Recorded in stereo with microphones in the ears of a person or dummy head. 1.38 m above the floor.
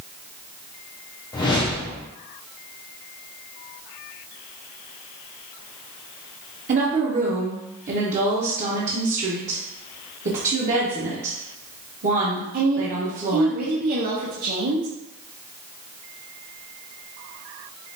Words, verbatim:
An upper room in a dull Stoniton street, with two beds in it, one you, laid on the floor. Can you really be in love with James?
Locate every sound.
1.3 s a whoosh: 20° left (ahead or behind), 0.8 m
6.7 s a woman speaking: 40° right (ahead or behind), 0.9 m
12.5 s a woman speaking: 45° right (ahead or behind), 0.8 m